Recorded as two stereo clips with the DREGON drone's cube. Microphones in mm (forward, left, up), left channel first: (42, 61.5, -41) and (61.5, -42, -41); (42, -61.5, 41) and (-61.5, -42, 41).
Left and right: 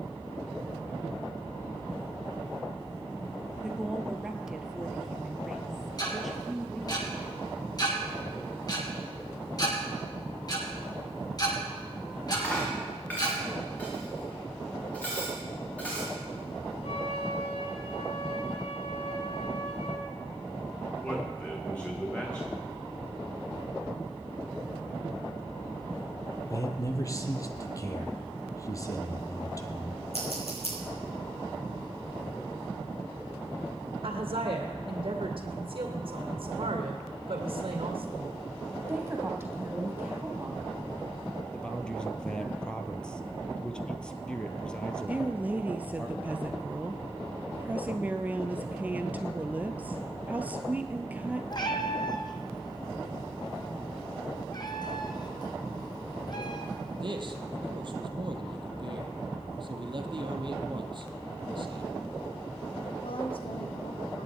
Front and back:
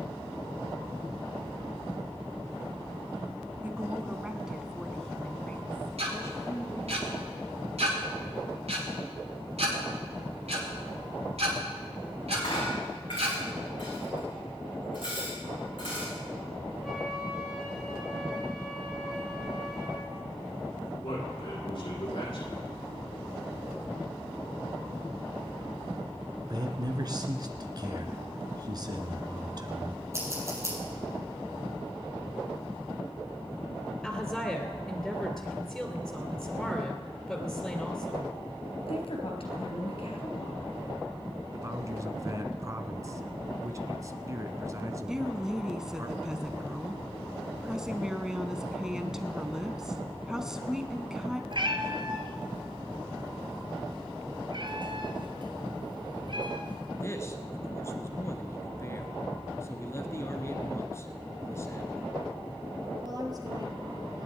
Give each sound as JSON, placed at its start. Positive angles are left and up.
{"t": 3.6, "sound": "a woman speaking", "azimuth_deg": -155, "distance_m": 1.7}
{"t": 6.0, "sound": "ticking", "azimuth_deg": 155, "distance_m": 8.0}
{"t": 12.3, "sound": "dishes clattering", "azimuth_deg": 25, "distance_m": 9.0}
{"t": 16.8, "sound": "a flute", "azimuth_deg": 80, "distance_m": 5.5}
{"t": 21.0, "sound": "a man speaking", "azimuth_deg": 25, "distance_m": 5.0}
{"t": 26.5, "sound": "a man speaking", "azimuth_deg": 145, "distance_m": 1.8}
{"t": 30.1, "sound": "scissors", "azimuth_deg": 110, "distance_m": 5.5}
{"t": 34.0, "sound": "a woman speaking", "azimuth_deg": -100, "distance_m": 2.5}
{"t": 38.8, "sound": "a woman speaking", "azimuth_deg": -15, "distance_m": 3.5}
{"t": 41.5, "sound": "a man speaking", "azimuth_deg": 175, "distance_m": 1.2}
{"t": 45.1, "sound": "a woman speaking", "azimuth_deg": -115, "distance_m": 1.2}
{"t": 51.5, "sound": "a cat meowing", "azimuth_deg": 140, "distance_m": 1.3}
{"t": 57.0, "sound": "a man speaking", "azimuth_deg": -70, "distance_m": 1.8}
{"t": 63.0, "sound": "a woman speaking", "azimuth_deg": 125, "distance_m": 3.0}